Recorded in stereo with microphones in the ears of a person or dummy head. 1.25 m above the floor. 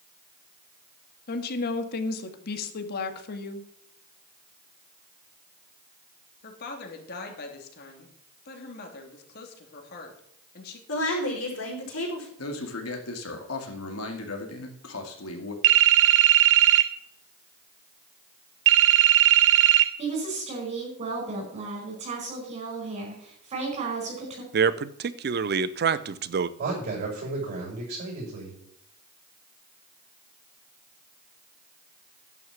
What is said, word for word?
Don't you know things look beastly black for you? Her father had died by this time, but her mother was close to her heart, and she... The landlady is laying the table. Those who forget this are often reminded of it in a costly way. He was a sturdy, well-built lad with tousled yellow hair, frank eyes with a twinkle. They are particularly attractive to those... Bob got up from the ground excitedly.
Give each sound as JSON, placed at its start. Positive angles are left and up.
{"t": 1.3, "sound": "a woman speaking", "side_deg": 55, "distance_m": 1.6}
{"t": 6.4, "sound": "a woman speaking", "side_deg": 55, "distance_m": 3.0}
{"t": 10.9, "sound": "a woman speaking", "side_deg": 80, "distance_m": 5.0}
{"t": 12.4, "sound": "a man speaking", "side_deg": 90, "distance_m": 2.0}
{"t": 15.6, "sound": "a phone ringing", "side_deg": -55, "distance_m": 0.8}
{"t": 20.0, "sound": "a woman speaking", "side_deg": -30, "distance_m": 5.5}
{"t": 24.5, "sound": "a man speaking", "side_deg": -45, "distance_m": 0.6}
{"t": 26.6, "sound": "a man speaking", "side_deg": -45, "distance_m": 6.0}